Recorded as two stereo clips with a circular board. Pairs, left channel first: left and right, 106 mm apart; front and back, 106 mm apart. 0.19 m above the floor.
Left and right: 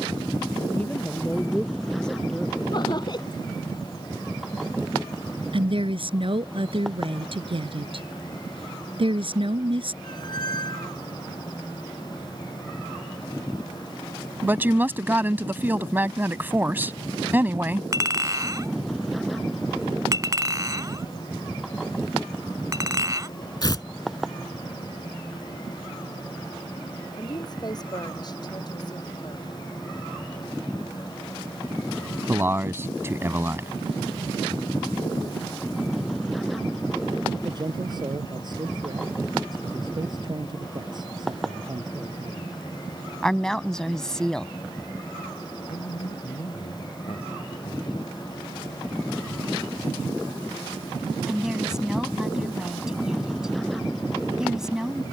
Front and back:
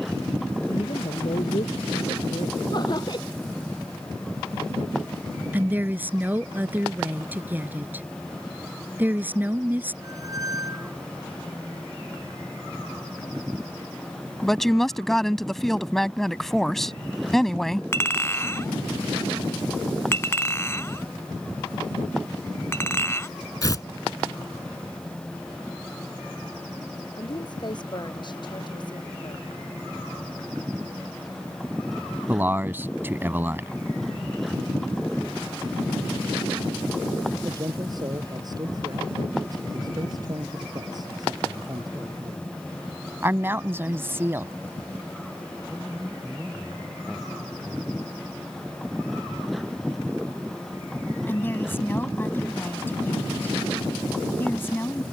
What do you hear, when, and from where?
0.7 s a woman speaking: 20° left; by 2.6 s 5° left
2.7 s laughter: 45° left
5.5 s a woman speaking: 110° right
10.0 s a squeak: 130° left
14.4 s a woman speaking: 80° right
17.9 s a clink: 55° right
23.6 s tearing paper: 50° left
27.2 s a woman speaking: 45° left
32.3 s a man speaking: 130° right
37.4 s a man speaking: 135° right
43.2 s a woman speaking: 165° left
45.7 s a man speaking: 90° left
51.3 s a woman speaking: 15° right